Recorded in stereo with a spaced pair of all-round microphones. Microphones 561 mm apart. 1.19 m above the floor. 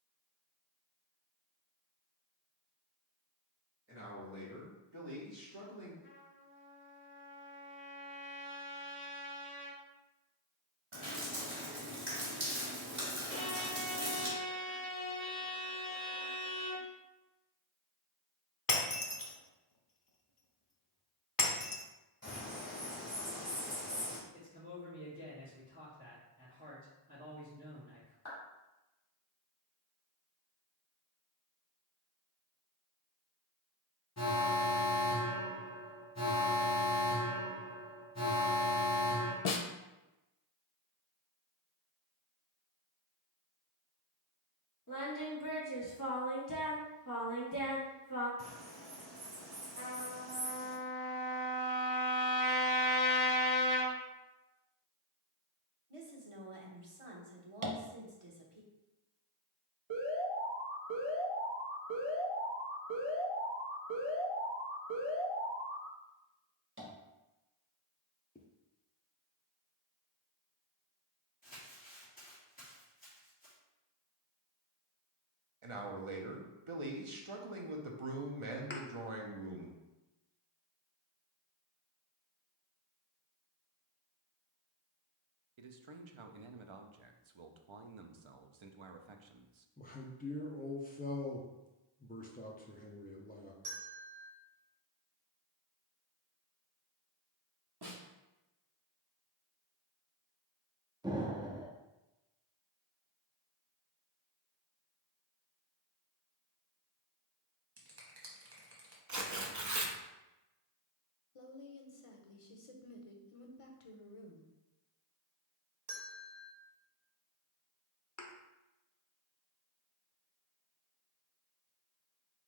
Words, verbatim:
An hour later, Billy, struggling It's come over me again as we talk that, at heart, I've always known I could. London Bridge is falling down, falling down, fall. Missus Noah and her sons had long since disappeared. An hour later, Billy, struggling with the broom and the drawing room. It is strange how inanimate objects will twine themselves into our affections. My dear old fellow, burst out Sir Henry at last. Slowly and sadly she submitted and went back to her room.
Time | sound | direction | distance
3.9 | a man speaking | 25° right (ahead or behind) | 1.6 m
6.0 | a trumpet | 25° left (ahead or behind) | 0.6 m
10.9 | dripping | 65° right (ahead or behind) | 1.7 m
13.3 | a violin | 25° left (ahead or behind) | 0.9 m
18.7 | breaking glass | 40° left (ahead or behind) | 0.7 m
22.2 | a bird | 20° left (ahead or behind) | 2.5 m
24.3 | a man speaking | 15° right (ahead or behind) | 2 m
28.2 | a clap | 30° left (ahead or behind) | 1.9 m
34.2 | an alarm | 30° left (ahead or behind) | 0.9 m
39.5 | a snare drum | 65° left (ahead or behind) | 0.6 m
44.9 | singing | 35° left (ahead or behind) | 1.1 m
48.4 | a bird | 45° right (ahead or behind) | 1.0 m
49.8 | a trumpet | 60° left (ahead or behind) | 0.9 m
55.9 | a woman speaking | 70° right (ahead or behind) | 1.1 m
57.6 | tapping | 35° right (ahead or behind) | 0.8 m
59.9 | an alarm | 55° right (ahead or behind) | 1.1 m
66.8 | tapping | 20° right (ahead or behind) | 1.7 m
68.3 | a zipper | 15° left (ahead or behind) | 0.7 m
71.4 | crumpling | 15° left (ahead or behind) | 2 m
75.6 | a man speaking | 65° right (ahead or behind) | 0.8 m
78.7 | a thud | 20° left (ahead or behind) | 0.6 m
85.6 | a man speaking | 60° right (ahead or behind) | 0.5 m
89.8 | a man speaking | 15° left (ahead or behind) | 0.7 m
93.6 | a bell | 20° right (ahead or behind) | 1.6 m
97.8 | a snare drum | 45° right (ahead or behind) | 1.3 m
101.0 | an explosion | 10° right (ahead or behind) | 0.6 m
107.8 | a finger snap | 45° right (ahead or behind) | 1.1 m
109.1 | tearing paper | 35° right (ahead or behind) | 0.6 m
111.3 | a woman speaking | 75° left (ahead or behind) | 0.8 m
115.9 | a bell | 50° right (ahead or behind) | 0.8 m
118.2 | a thud | 35° left (ahead or behind) | 0.6 m